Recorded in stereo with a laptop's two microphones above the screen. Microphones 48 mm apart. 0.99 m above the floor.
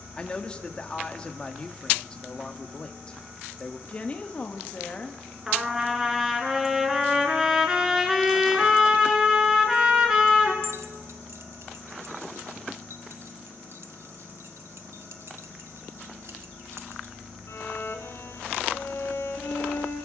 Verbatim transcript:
I noticed that the eyes of my new friends no longer blinked. They were. Jenny is always there.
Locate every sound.
0.2 s a man speaking: 20° left (ahead or behind), 1.7 m
3.9 s a woman speaking: 25° left (ahead or behind), 1.6 m
5.5 s a trumpet: 10° right (ahead or behind), 4 m
10.6 s keys jangling: 70° right (ahead or behind), 1.1 m
17.5 s a violin: 70° left (ahead or behind), 2.5 m